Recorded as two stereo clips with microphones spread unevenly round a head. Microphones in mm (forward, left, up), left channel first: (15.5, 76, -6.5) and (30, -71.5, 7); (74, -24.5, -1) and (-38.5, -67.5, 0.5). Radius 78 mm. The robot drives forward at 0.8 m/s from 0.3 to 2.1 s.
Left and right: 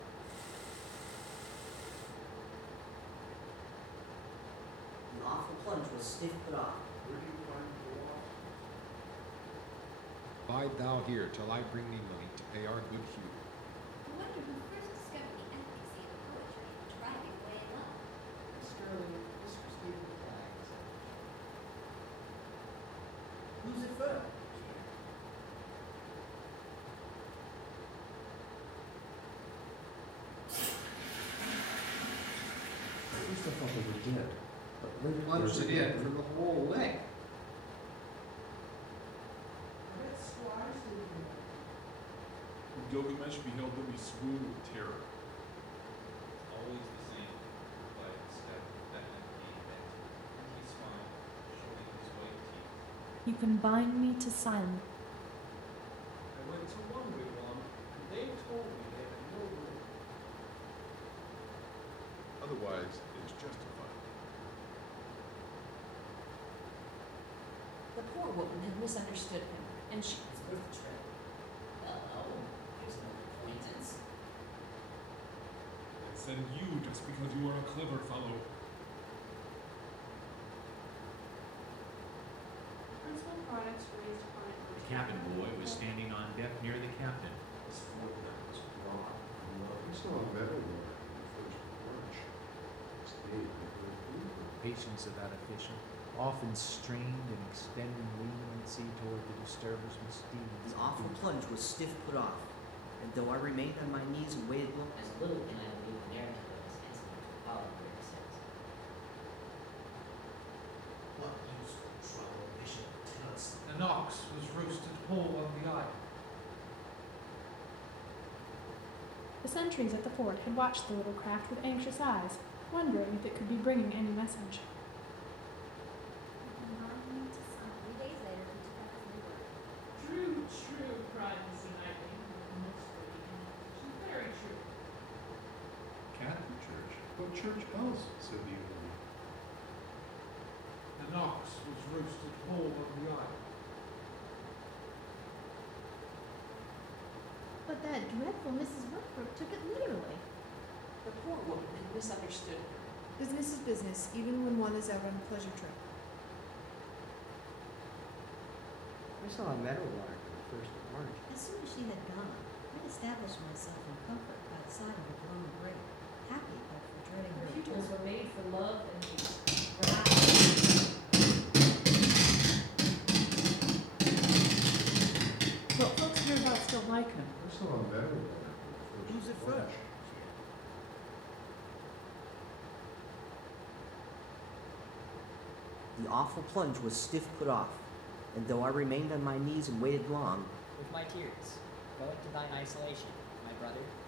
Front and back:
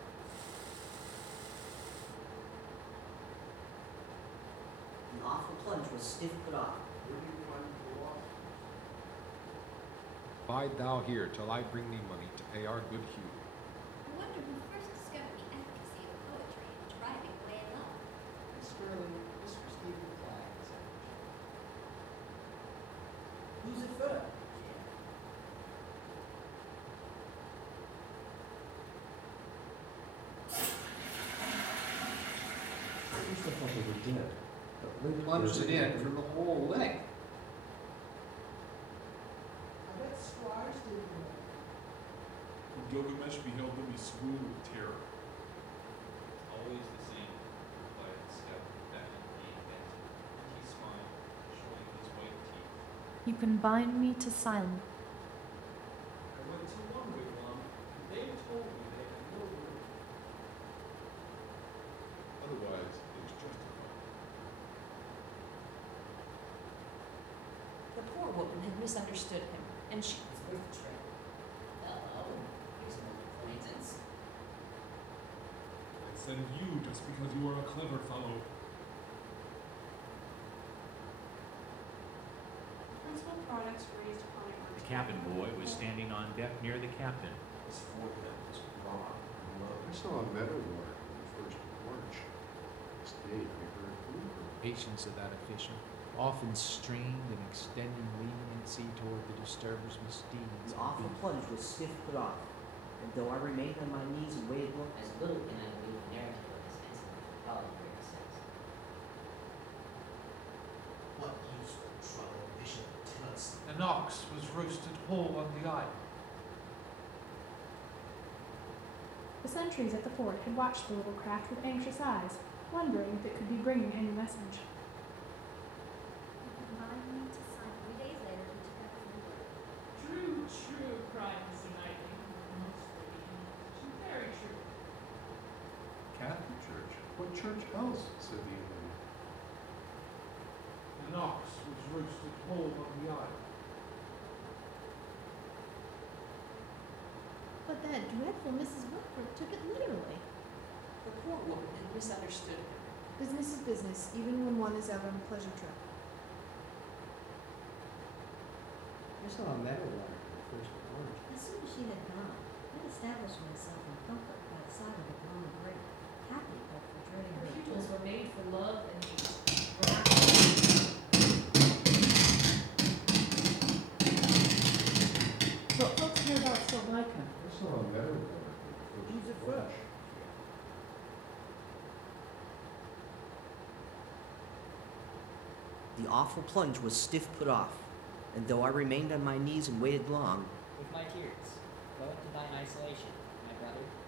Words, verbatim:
The awful plunge was stiff put off. Bide thou here till I bring thee money to pay our good Hugh. The one who first discovered the efficacy of poetry and driving away alone. Sterling, Mister Stephen Flagg. Who's it for? First I thought they were dead, but later plunged it in through the whole length. Gilgamesh beheld them, he swooned with terror. Always the same, replied the step, beckoning the event. He smiled, showing his white teeth. You can bind me to silence. I went to one wigwam, and they told me that no room. Otherwise, it was justified. The poor woman had misunderstood him, and she was worth the trip. Than you, just because you are a clever fellow. Principal products raised high. The cabin boy was standing on deck near the captain. His forehead was broad and low. I saw a meadowlark in the first porch. Stayed with her food. The patience of that official, often strained and extending leniency toward the disturber's misdeeds. The awful plunge was stiff put off, and though I remained on my knees and waited as little can I believe the narrative of this incident to follow the sense. What use of trouble, Bishop? Tell us. An ox was roasted whole on the isle. The sentries at the fort had watched the little craft with anxious eyes, wondering if it could be bringing any message. Three days later, he took up his new work. True, true, cried Missy Knightley. Very true. Catholic Church? What church else? Said the Indian. An ox was roasted whole on the isle. But that dreadful Missus Woodford took it literally. The poor woman had misunderstood. Business is business, even when one is out on a pleasure trip. I saw a meadowlark in the first morning. As soon as she had gone, I established myself in comfort by the side of a long grate, happy but for dreading her. Pupils were made for love and peace. What folks hereabouts don't like her? I saw a meadowlark. Who's it fresh? The awful plunge was stiff put off, and though I remained on my knees and waited long, with my tears, go to thine isolation, my brother,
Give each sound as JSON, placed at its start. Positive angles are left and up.
{"t": 5.1, "sound": "a man speaking", "azimuth_deg": -150, "distance_m": 4.5}
{"t": 7.0, "sound": "a man speaking", "azimuth_deg": -160, "distance_m": 2.5}
{"t": 10.5, "sound": "a man speaking", "azimuth_deg": -55, "distance_m": 0.7}
{"t": 14.1, "sound": "a woman speaking", "azimuth_deg": -140, "distance_m": 2.0}
{"t": 18.5, "sound": "a man speaking", "azimuth_deg": -125, "distance_m": 2.5}
{"t": 23.6, "sound": "a man speaking", "azimuth_deg": 180, "distance_m": 4.0}
{"t": 30.5, "sound": "a toilet flushing", "azimuth_deg": -85, "distance_m": 3.0}
{"t": 33.1, "sound": "a man speaking", "azimuth_deg": 145, "distance_m": 1.8}
{"t": 35.1, "sound": "a man speaking", "azimuth_deg": -115, "distance_m": 1.8}
{"t": 39.9, "sound": "a woman speaking", "azimuth_deg": -120, "distance_m": 4.0}
{"t": 42.8, "sound": "a man speaking", "azimuth_deg": -170, "distance_m": 1.6}
{"t": 46.3, "sound": "a man speaking", "azimuth_deg": -145, "distance_m": 4.0}
{"t": 53.3, "sound": "a woman speaking", "azimuth_deg": -85, "distance_m": 0.5}
{"t": 56.3, "sound": "a man speaking", "azimuth_deg": 180, "distance_m": 4.0}
{"t": 62.4, "sound": "a man speaking", "azimuth_deg": 10, "distance_m": 1.1}
{"t": 68.0, "sound": "a woman speaking", "azimuth_deg": -145, "distance_m": 1.5}
{"t": 70.3, "sound": "a man speaking", "azimuth_deg": 155, "distance_m": 4.5}
{"t": 76.0, "sound": "a man speaking", "azimuth_deg": -30, "distance_m": 1.4}
{"t": 82.9, "sound": "a woman speaking", "azimuth_deg": -165, "distance_m": 3.0}
{"t": 84.8, "sound": "a man speaking", "azimuth_deg": -85, "distance_m": 1.0}
{"t": 87.7, "sound": "a man speaking", "azimuth_deg": -130, "distance_m": 4.0}
{"t": 89.8, "sound": "a man speaking", "azimuth_deg": -70, "distance_m": 1.9}
{"t": 94.6, "sound": "a man speaking", "azimuth_deg": -155, "distance_m": 0.7}
{"t": 100.6, "sound": "a man speaking", "azimuth_deg": 95, "distance_m": 0.8}
{"t": 105.0, "sound": "a man speaking", "azimuth_deg": 150, "distance_m": 3.0}
{"t": 111.2, "sound": "a man speaking", "azimuth_deg": -130, "distance_m": 4.5}
{"t": 113.7, "sound": "a man speaking", "azimuth_deg": -65, "distance_m": 2.0}
{"t": 119.4, "sound": "a woman speaking", "azimuth_deg": 70, "distance_m": 0.8}
{"t": 126.4, "sound": "a woman speaking", "azimuth_deg": -65, "distance_m": 3.0}
{"t": 127.8, "sound": "a woman speaking", "azimuth_deg": -20, "distance_m": 1.0}
{"t": 130.0, "sound": "a woman speaking", "azimuth_deg": -130, "distance_m": 1.6}
{"t": 136.1, "sound": "a man speaking", "azimuth_deg": -45, "distance_m": 1.7}
{"t": 141.0, "sound": "a man speaking", "azimuth_deg": 80, "distance_m": 1.1}
{"t": 147.7, "sound": "a woman speaking", "azimuth_deg": -175, "distance_m": 0.5}
{"t": 151.1, "sound": "a woman speaking", "azimuth_deg": -170, "distance_m": 1.9}
{"t": 153.2, "sound": "a woman speaking", "azimuth_deg": 135, "distance_m": 0.8}
{"t": 159.2, "sound": "a man speaking", "azimuth_deg": 0, "distance_m": 1.0}
{"t": 161.3, "sound": "a woman speaking", "azimuth_deg": 65, "distance_m": 1.1}
{"t": 167.3, "sound": "a woman speaking", "azimuth_deg": -160, "distance_m": 3.5}
{"t": 169.0, "sound": "tape being pulled", "azimuth_deg": -130, "distance_m": 1.6}
{"t": 175.7, "sound": "a woman speaking", "azimuth_deg": 130, "distance_m": 1.0}
{"t": 177.4, "sound": "a man speaking", "azimuth_deg": 65, "distance_m": 1.8}
{"t": 179.1, "sound": "a man speaking", "azimuth_deg": 100, "distance_m": 0.7}
{"t": 186.0, "sound": "a man speaking", "azimuth_deg": -160, "distance_m": 0.5}
{"t": 190.8, "sound": "a man speaking", "azimuth_deg": 50, "distance_m": 0.8}